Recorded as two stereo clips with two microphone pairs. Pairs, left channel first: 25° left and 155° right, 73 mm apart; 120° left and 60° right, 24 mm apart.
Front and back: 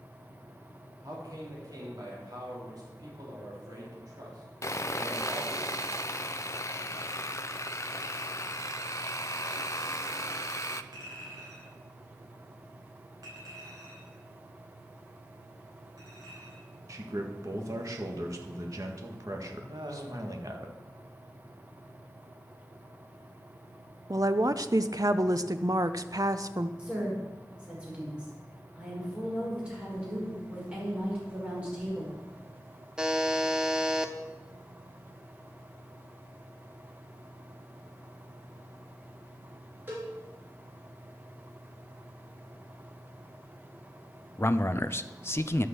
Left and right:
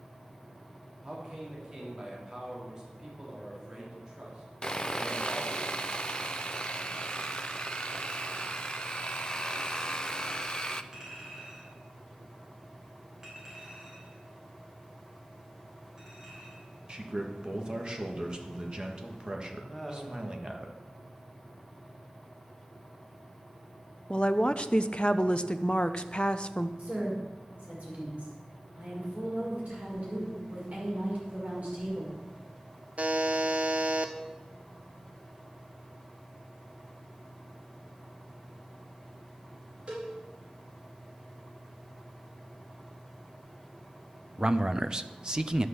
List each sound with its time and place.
1.0 s a man speaking: 125° right, 3.5 m
4.6 s sawing: 65° left, 0.5 m
10.9 s a clink: 120° right, 4.5 m
16.9 s a man speaking: 115° right, 1.6 m
19.7 s laughter: 160° right, 1.4 m
24.1 s a woman speaking: 165° left, 0.6 m
26.8 s a woman speaking: 80° right, 5 m
33.0 s a buzzer: 75° right, 0.9 m
39.9 s a cowbell: 95° right, 3.5 m
44.4 s a man speaking: 15° right, 0.5 m